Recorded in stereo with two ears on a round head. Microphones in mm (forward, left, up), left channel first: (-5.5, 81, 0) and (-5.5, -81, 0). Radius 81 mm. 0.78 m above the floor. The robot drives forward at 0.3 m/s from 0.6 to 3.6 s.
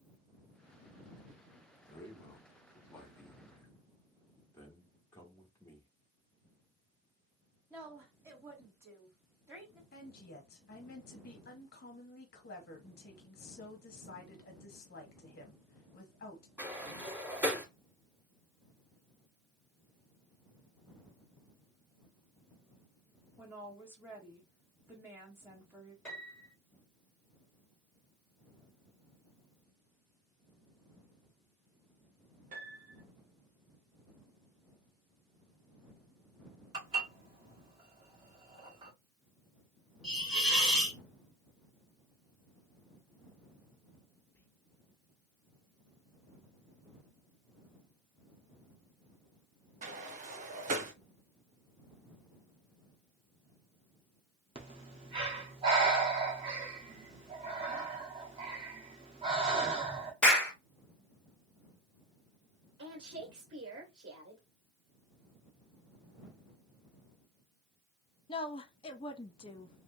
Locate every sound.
1.9 s a man speaking: 20° left (ahead or behind), 1.4 m; by 5.9 s 15° left (ahead or behind), 1.8 m
7.7 s a woman speaking: 15° right (ahead or behind), 2.5 m
9.9 s a woman speaking: 55° left (ahead or behind), 1.3 m
16.6 s a sliding door: 10° right (ahead or behind), 2.5 m
23.4 s a woman speaking: 15° right (ahead or behind), 2 m
26.1 s a piano: 5° left (ahead or behind), 2 m
32.5 s a piano: 45° right (ahead or behind), 2 m
36.7 s dishes clattering: 30° right (ahead or behind), 2.5 m
40.0 s a hiss: centre (ahead or behind), 2.0 m
44.3 s whispering: 10° left (ahead or behind), 0.8 m
49.8 s a sliding door: 45° right (ahead or behind), 0.9 m
54.5 s breathing: 30° right (ahead or behind), 1.2 m
60.2 s a clap: 5° left (ahead or behind), 2 m
62.8 s a woman speaking: 75° right (ahead or behind), 1.7 m
68.3 s a woman speaking: 30° left (ahead or behind), 0.6 m